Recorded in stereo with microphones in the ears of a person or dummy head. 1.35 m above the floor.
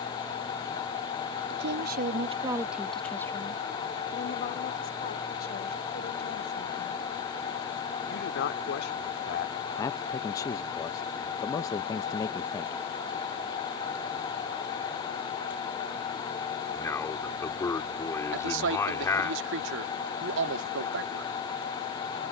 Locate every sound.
1.5 s a woman speaking: 70° right (ahead or behind); by 7.0 s 50° left (ahead or behind)
8.1 s a man speaking: 50° left (ahead or behind)
9.8 s a man speaking: 30° left (ahead or behind)
16.7 s a man speaking: 10° left (ahead or behind)
18.3 s a man speaking: 80° right